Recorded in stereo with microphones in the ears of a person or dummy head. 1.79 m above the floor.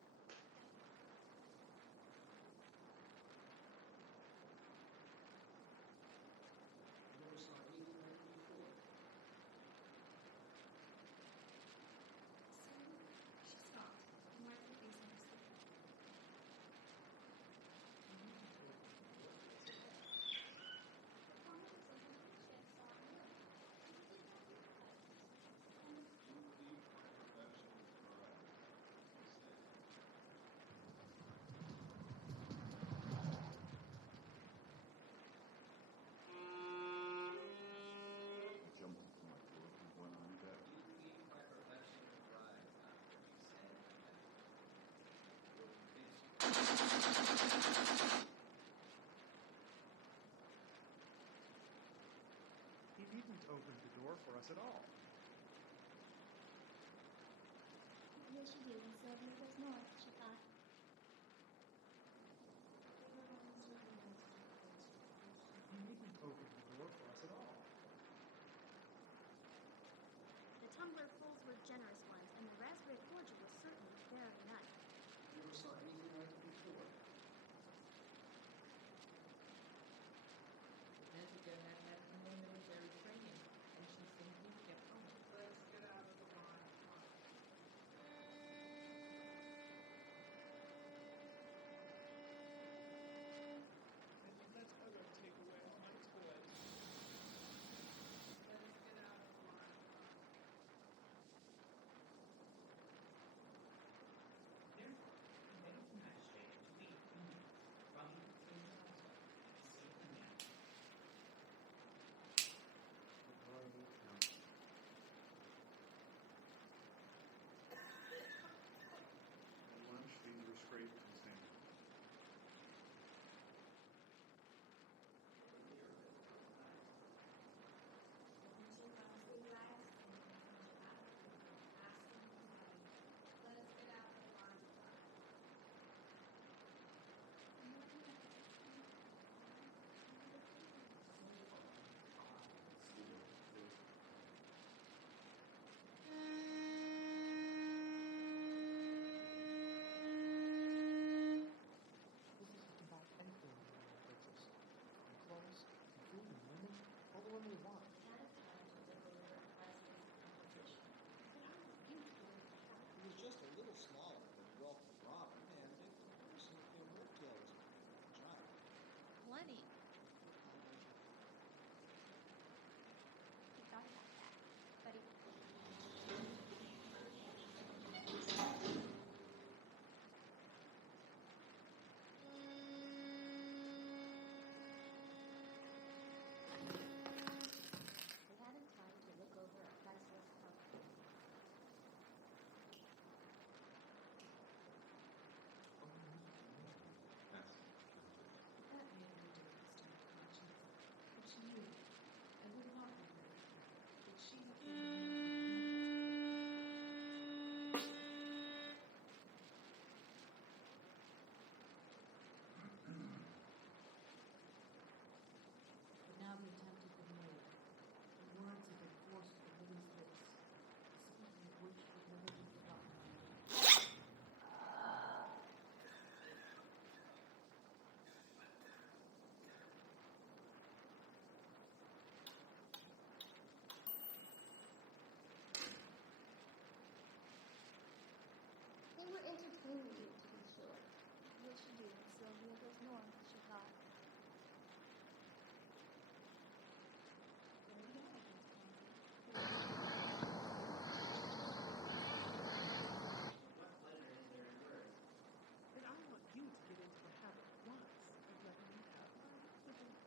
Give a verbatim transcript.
Never saw anything like it before. So, she stopped and wiped her face on her sleeve. He needn't open the door for us at all. Yes, she did, so he was not, she thought. He needn't open the door for us at all. The tumbler fulls were generous ones, and the raspberry cordial was certainly very nice. Never saw anything like it before. Jessica had had no military training, and she simply kept on. Let's get out of the line. And you let Ella take away all my toys. Let's get out of the line. Therefore, he begged the magistrate to wait a minute while he put things on to save the man. At lunch, these were scraped and stained. Let us get out of the line. It was just a little smaller than Welcome Robin, and it seemed to work till it was a giant. Plenty. He thought about that, but he... They hadn't time to look over a priceless puzzle. That made me do this to my conscience. If she knew, I would not have married her. But she had been But now the attempt had been made. The words had been forced from Lily's lips, speaking of which would never be forgotten. They were entertaining you, to be sure. Yes, she did, Sylvia was north, she thought. What pleasure is there in words? Then I want you to get into the habit once of letting me have one.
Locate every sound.
0.3 s a dropped coin: 40° right (ahead or behind), 4.5 m
7.1 s a man speaking: 45° right (ahead or behind), 6 m
12.5 s a woman speaking: 50° left (ahead or behind), 2.5 m
18.1 s a man speaking: 65° left (ahead or behind), 2 m
19.7 s a bird: 50° left (ahead or behind), 7.5 m
21.3 s a woman speaking: 60° right (ahead or behind), 2 m
26.2 s a man speaking: 40° right (ahead or behind), 7.5 m
30.7 s a rattle: 25° right (ahead or behind), 0.7 m
36.3 s a violin: 60° left (ahead or behind), 5.5 m
38.6 s a man speaking: 30° left (ahead or behind), 1.1 m
40.6 s a man speaking: 80° right, 4.5 m
46.4 s a gunshot: 75° right (ahead or behind), 0.5 m
53.0 s a man speaking: 45° right (ahead or behind), 0.6 m
58.2 s a woman speaking: 45° right (ahead or behind), 1.0 m
62.8 s a woman speaking: 5° left (ahead or behind), 4.5 m
65.7 s a man speaking: 15° right (ahead or behind), 1.4 m
70.6 s a woman speaking: 75° left (ahead or behind), 0.6 m
75.2 s a man speaking: 60° right (ahead or behind), 3 m
81.0 s a woman speaking: 60° right (ahead or behind), 1.3 m
85.3 s a woman speaking: 20° right (ahead or behind), 7 m
87.9 s a violin: centre (ahead or behind), 1.9 m
94.2 s a man speaking: 50° left (ahead or behind), 0.8 m
96.5 s ticking: 35° right (ahead or behind), 5.5 m
98.4 s a woman speaking: 75° right (ahead or behind), 5 m
104.7 s a man speaking: 60° left (ahead or behind), 5.5 m
110.4 s a clap: 60° right (ahead or behind), 0.8 m
113.3 s a man speaking: 15° left (ahead or behind), 1.1 m
117.7 s a cough: 20° left (ahead or behind), 3.5 m
119.7 s a man speaking: 50° right (ahead or behind), 1.6 m
125.4 s a man speaking: 90° right, 4.5 m
128.4 s a woman speaking: 60° left (ahead or behind), 5 m
133.4 s a woman speaking: 30° right (ahead or behind), 6.5 m
137.6 s a woman speaking: 50° left (ahead or behind), 1.6 m
141.1 s a man speaking: 65° right (ahead or behind), 3 m
146.0 s a violin: 85° right, 1.4 m
152.4 s a man speaking: 25° left (ahead or behind), 1.0 m
157.9 s a woman speaking: 40° right (ahead or behind), 6.5 m
161.3 s a woman speaking: 35° left (ahead or behind), 1.6 m
163.0 s a man speaking: 35° left (ahead or behind), 1.1 m
169.2 s a woman speaking: 55° right (ahead or behind), 0.5 m
173.6 s a woman speaking: 50° right (ahead or behind), 1.3 m
175.2 s a sliding door: 45° right (ahead or behind), 2 m
182.2 s a violin: 25° right (ahead or behind), 2.5 m
186.5 s tearing paper: 10° right (ahead or behind), 1.4 m
188.3 s a woman speaking: 25° right (ahead or behind), 1.0 m
190.7 s a finger snap: 75° right (ahead or behind), 2.5 m
195.8 s a man speaking: 45° left (ahead or behind), 2.0 m
198.6 s a woman speaking: 65° left (ahead or behind), 1.8 m
204.6 s a violin: 5° left (ahead or behind), 1.3 m
207.7 s a snare drum: 15° left (ahead or behind), 1.0 m
212.5 s throat clearing: 80° right, 5.5 m
216.1 s a woman speaking: 25° right (ahead or behind), 1.7 m
222.3 s a zipper: 15° right (ahead or behind), 0.8 m
224.4 s breathing: 65° right (ahead or behind), 3 m
225.8 s a cough: 85° right, 4.5 m
232.3 s cutlery clinking: 10° left (ahead or behind), 1.9 m
233.9 s a chime: 30° left (ahead or behind), 0.8 m
235.5 s a door slam: 15° right (ahead or behind), 2.5 m
239.0 s a woman speaking: 20° left (ahead or behind), 1.0 m
241.2 s a woman speaking: 20° right (ahead or behind), 0.6 m
247.7 s a woman speaking: 45° left (ahead or behind), 1.4 m
249.3 s a bird: 25° left (ahead or behind), 0.6 m
253.4 s a man speaking: 70° left (ahead or behind), 3 m
255.8 s a woman speaking: 50° left (ahead or behind), 0.6 m